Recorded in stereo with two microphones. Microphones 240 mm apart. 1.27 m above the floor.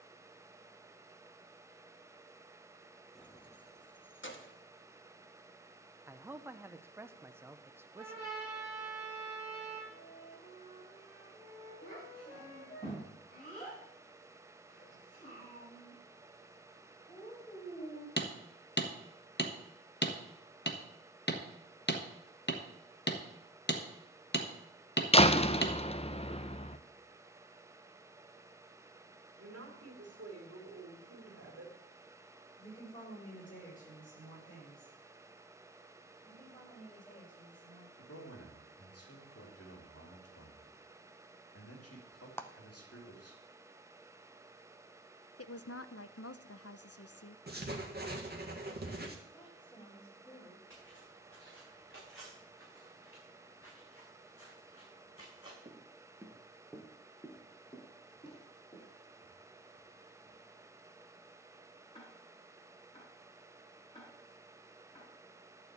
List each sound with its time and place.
3.1 s keys jangling: centre (ahead or behind), 0.7 m; by 4.5 s 50° left (ahead or behind), 1.3 m
6.1 s a man speaking: 10° right (ahead or behind), 0.7 m
8.0 s a trumpet: 45° left (ahead or behind), 7 m
9.9 s a flute: 35° left (ahead or behind), 6 m
11.8 s a child speaking: 35° left (ahead or behind), 7 m
18.2 s hammering: 45° left (ahead or behind), 1.2 m
25.1 s a door slam: 25° left (ahead or behind), 0.5 m
29.4 s a woman speaking: 90° right, 3 m
32.6 s a woman speaking: 35° left (ahead or behind), 5.5 m
36.2 s a woman speaking: 35° left (ahead or behind), 4.5 m
38.0 s a man speaking: 80° left, 2.5 m
42.4 s a clap: 10° left (ahead or behind), 0.7 m
45.4 s a woman speaking: 75° left (ahead or behind), 0.6 m
47.5 s writing: 40° right (ahead or behind), 1.7 m
49.3 s a woman speaking: 20° left (ahead or behind), 3 m
50.7 s footsteps: 55° left (ahead or behind), 7.5 m; by 55.5 s 65° left (ahead or behind), 4 m
55.6 s footsteps: 30° right (ahead or behind), 1.4 m; by 60.4 s 25° left (ahead or behind), 6.5 m
61.9 s ticking: 20° left (ahead or behind), 3.5 m